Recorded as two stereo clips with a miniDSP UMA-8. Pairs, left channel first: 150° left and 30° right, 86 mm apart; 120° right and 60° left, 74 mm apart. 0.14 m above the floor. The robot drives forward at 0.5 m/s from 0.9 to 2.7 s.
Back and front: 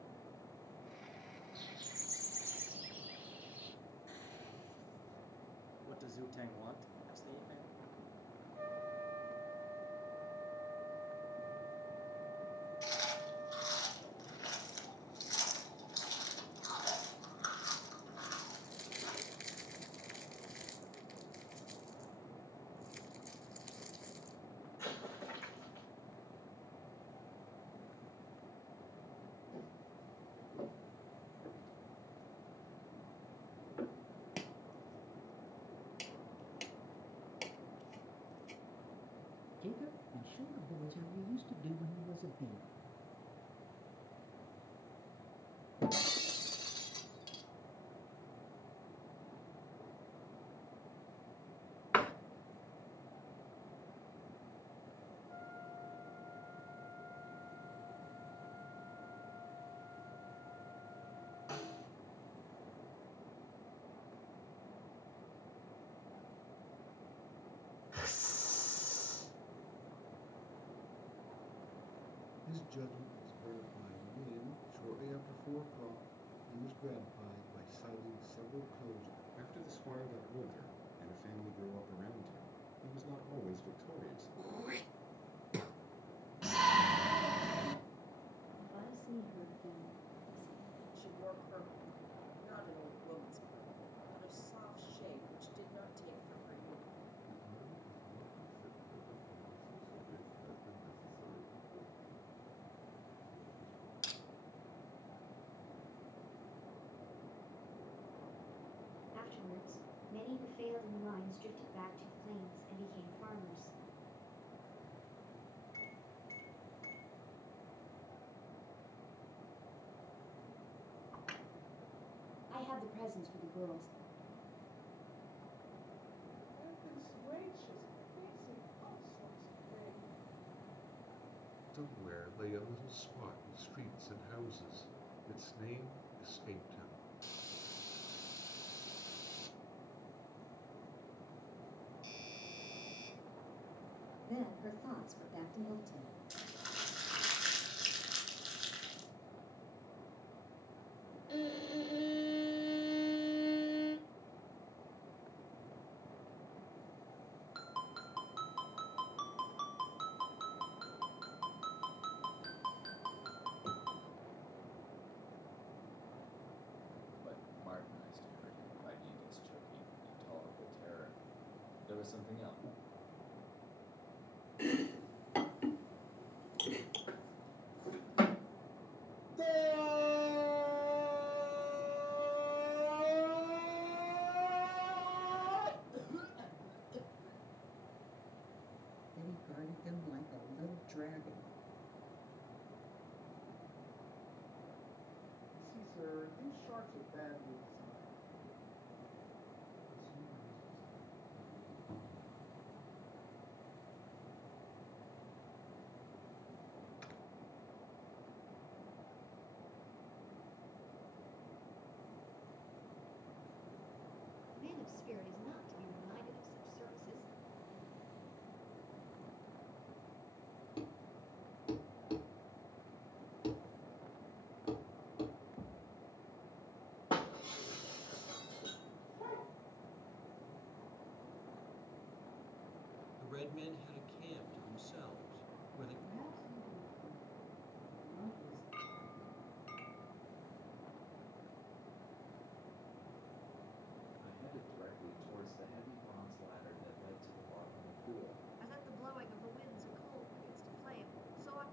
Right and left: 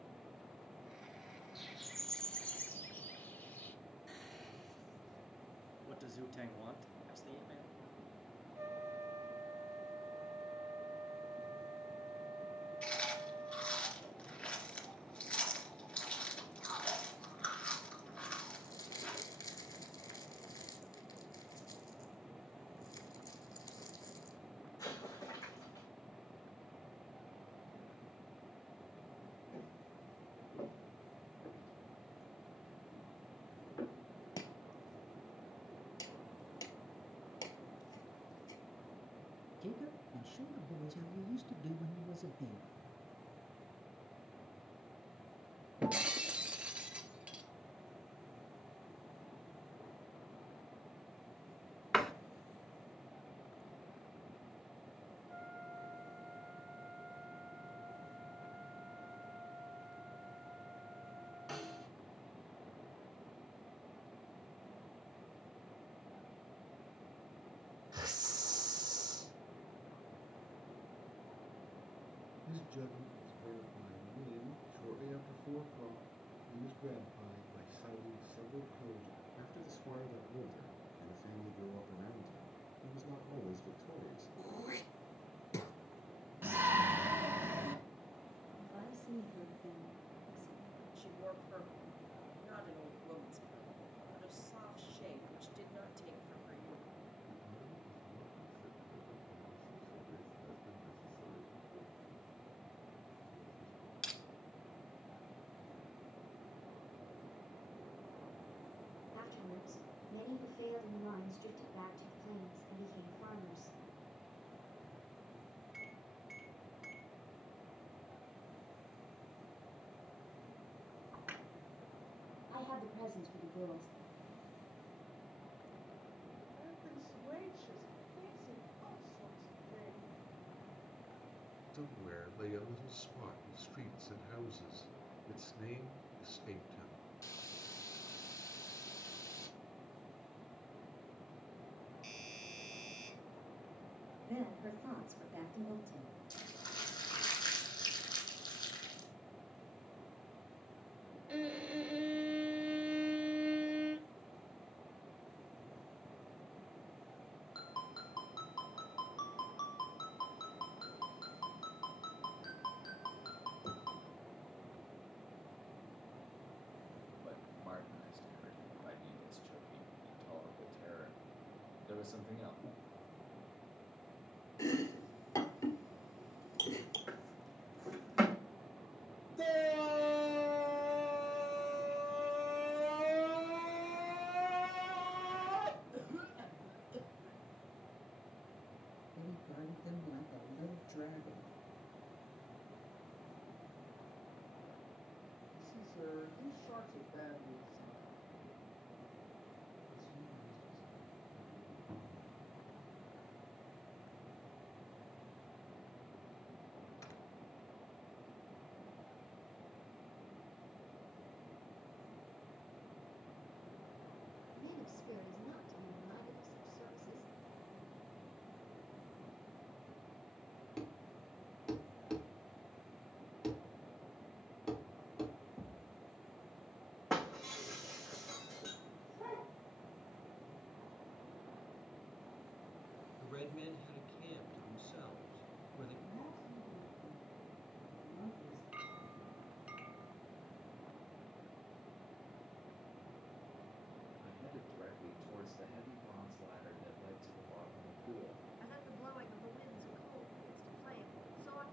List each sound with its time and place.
1.6 s a bird: 25° right, 0.8 m; by 3.8 s 85° right, 0.5 m
4.1 s whispering: 150° left, 1.8 m
5.9 s a man speaking: 150° left, 1.4 m
8.6 s a trumpet: 25° left, 0.6 m
12.8 s chewing: 170° left, 1.9 m
18.6 s crumpling: 130° right, 1.4 m
24.8 s an explosion: 155° right, 6 m
29.5 s footsteps: 175° left, 5 m; by 34.0 s 155° right, 5 m
34.4 s chopping: 120° right, 1.3 m
39.6 s a man speaking: 20° right, 1.3 m
45.8 s breaking glass: 130° left, 1.4 m
51.9 s a door slam: 160° left, 0.8 m
55.3 s a trumpet: 140° left, 4 m
61.5 s a snare drum: 150° left, 1.8 m
67.9 s a hiss: 80° left, 1.7 m
72.5 s a man speaking: 85° left, 1.5 m
79.4 s a man speaking: 115° right, 2.5 m
84.4 s throat clearing: 100° right, 1.0 m
86.4 s a shout: 50° left, 1.5 m
88.6 s a woman speaking: 160° left, 4 m
91.0 s a woman speaking: 140° left, 1.9 m
97.3 s a man speaking: 170° right, 1.8 m
104.0 s crushing: 160° left, 2.0 m
109.1 s a woman speaking: 145° right, 2.5 m
115.7 s a microwave: 140° left, 1.1 m
121.1 s a crack: 90° left, 1.6 m
122.5 s a woman speaking: 120° right, 5 m
126.6 s a woman speaking: 145° left, 5.5 m
131.7 s a man speaking: 175° right, 1.3 m
137.2 s frying: 160° right, 0.7 m
142.0 s a doorbell: 150° left, 4 m
144.2 s a woman speaking: 115° left, 3 m
146.3 s crumpling: 120° right, 3.5 m
151.3 s a violin: 130° left, 0.6 m
157.6 s a ringtone: 120° right, 2 m
163.6 s knocking: 145° right, 2.5 m
167.2 s a man speaking: 145° left, 5 m
172.6 s breathing: 160° left, 3.5 m
174.6 s chopping: 150° right, 1.3 m
177.1 s a drawer: 150° left, 4 m
179.4 s a shout: 155° left, 1.6 m
185.9 s a cough: 125° left, 4.5 m
189.2 s a woman speaking: 125° right, 1.9 m
195.5 s a man speaking: 145° right, 5.5 m
199.9 s a man speaking: 140° right, 6 m
201.9 s a cupboard door: 120° left, 4 m
207.0 s snoring: 140° right, 1.6 m
214.5 s a woman speaking: 125° right, 3.5 m
220.8 s a thud: 155° left, 3 m
225.6 s a thud: 145° left, 3.5 m
227.1 s breaking glass: 155° left, 2.5 m
233.2 s a man speaking: 125° right, 1.3 m
236.1 s a woman speaking: 125° right, 2 m
238.7 s a clink: 105° left, 0.8 m
244.2 s a man speaking: 135° left, 2 m
248.6 s a woman speaking: 105° right, 1.2 m